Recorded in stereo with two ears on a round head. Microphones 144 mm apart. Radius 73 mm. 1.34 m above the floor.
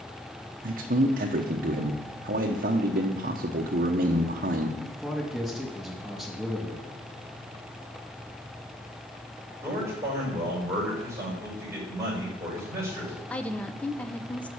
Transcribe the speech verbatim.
Explain everything to him, how I had found it impossible to remain behind. I fought against it as a possibility. George Barnwell murdered his uncle to get money for his mistress. I did not think I had misplaced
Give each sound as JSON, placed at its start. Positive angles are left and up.
{"t": 0.6, "sound": "a man speaking", "side_deg": -55, "distance_m": 0.9}
{"t": 4.8, "sound": "a man speaking", "side_deg": 0, "distance_m": 2.0}
{"t": 9.6, "sound": "a man speaking", "side_deg": -20, "distance_m": 6.5}
{"t": 13.3, "sound": "a woman speaking", "side_deg": 10, "distance_m": 0.6}